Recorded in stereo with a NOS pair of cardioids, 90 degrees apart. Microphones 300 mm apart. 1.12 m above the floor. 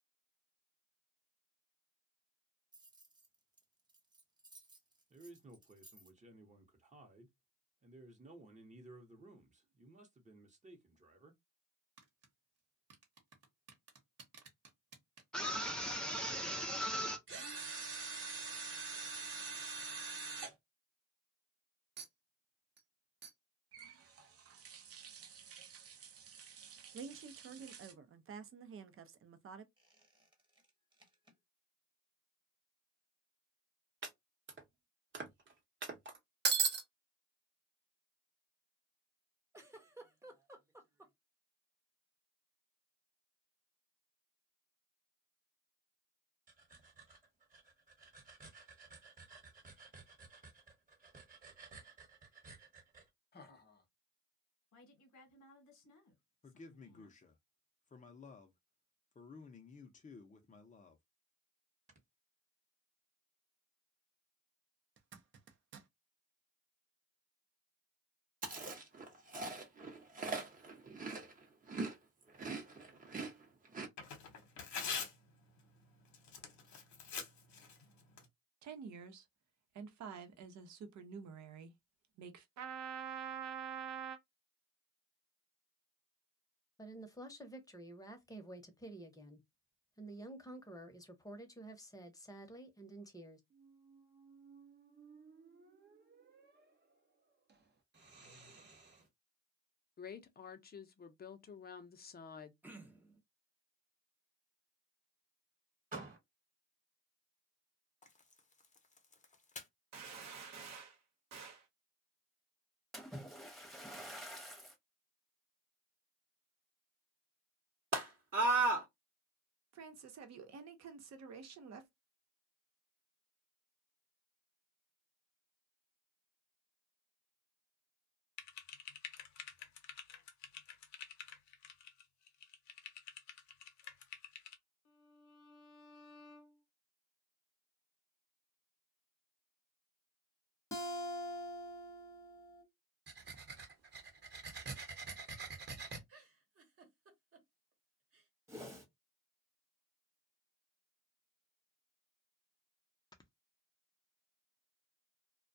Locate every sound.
2.7 s keys jangling: 15° right, 0.6 m
5.1 s a man speaking: 25° right, 0.8 m
12.0 s tapping: 50° right, 1.0 m
15.3 s a scream: 5° left, 0.5 m
17.3 s a drill: 45° right, 1.1 m
22.0 s a clink: 35° right, 0.8 m
23.7 s a running tap: 50° right, 0.6 m
26.9 s a woman speaking: 45° right, 0.6 m
29.8 s a squeak: 15° right, 1.0 m
34.0 s chopping: 40° right, 0.9 m
36.5 s breaking glass: 35° right, 0.7 m
39.5 s a giggle: 10° right, 0.7 m
46.5 s breathing: 30° right, 1.1 m
53.3 s laughter: 35° left, 0.9 m
54.7 s a woman speaking: 65° left, 1.0 m
56.4 s a man speaking: 25° left, 0.6 m
61.9 s snoring: 25° right, 1.1 m
65.0 s a zipper: 40° right, 0.6 m
68.4 s chewing: 25° right, 0.8 m
74.0 s tearing paper: 70° left, 0.9 m
78.6 s a woman speaking: 65° right, 0.8 m
82.6 s a trumpet: 65° right, 0.6 m
86.8 s a woman speaking: 10° left, 0.8 m
93.5 s a squeak: 35° right, 0.6 m
97.9 s snoring: 35° right, 1.3 m
100.0 s a woman speaking: 30° left, 0.6 m
102.6 s throat clearing: 5° right, 0.6 m
105.9 s a door slam: 25° right, 1.3 m
108.0 s frying: 25° left, 0.7 m
109.9 s a gunshot: 60° right, 1.0 m
112.9 s a splash: straight ahead, 0.9 m
117.9 s a scream: 45° right, 0.9 m
119.7 s a woman speaking: 60° right, 0.9 m
128.4 s typing on a keyboard: 65° left, 0.6 m
134.8 s a violin: 55° left, 0.7 m
140.7 s a guitar: 10° left, 0.9 m
143.1 s breathing: 35° right, 1.0 m
146.1 s a giggle: 50° right, 1.0 m
148.5 s a whoosh: 10° right, 0.9 m
153.1 s snoring: 15° left, 0.5 m